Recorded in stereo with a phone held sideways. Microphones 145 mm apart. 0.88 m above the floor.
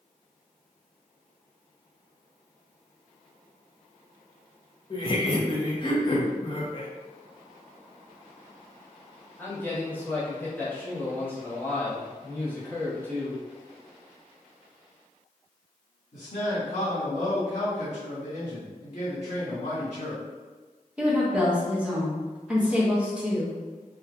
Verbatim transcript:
I'm getting so I can hit that shingle once in a while and use a curve too. The snag caught on a low cowcatcher of the engine and gave the train a mighty jerk. He would have bells of his own, and staples too.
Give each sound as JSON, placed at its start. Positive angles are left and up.
{"t": 4.9, "sound": "laughter", "side_deg": 35, "distance_m": 0.7}
{"t": 9.4, "sound": "a man speaking", "side_deg": 10, "distance_m": 1.0}
{"t": 16.1, "sound": "a man speaking", "side_deg": 50, "distance_m": 1.8}
{"t": 21.0, "sound": "a woman speaking", "side_deg": -10, "distance_m": 0.7}